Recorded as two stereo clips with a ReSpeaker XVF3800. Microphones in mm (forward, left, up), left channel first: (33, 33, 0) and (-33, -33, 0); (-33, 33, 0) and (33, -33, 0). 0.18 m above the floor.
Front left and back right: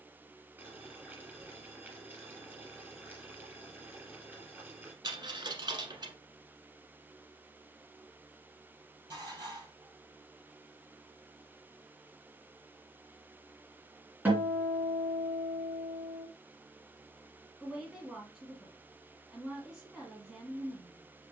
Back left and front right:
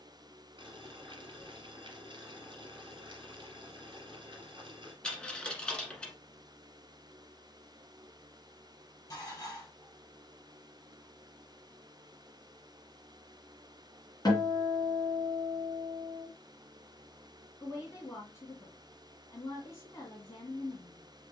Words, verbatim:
Away they walked to the boat, and while Isabella examined the number,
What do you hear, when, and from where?
0.6 s boiling: 65° right, 2.5 m
5.0 s a dropped coin: 145° right, 1.1 m
9.1 s dishes clattering: 175° right, 3 m
14.2 s a guitar: 160° left, 2.5 m
17.6 s a woman speaking: 145° left, 1.9 m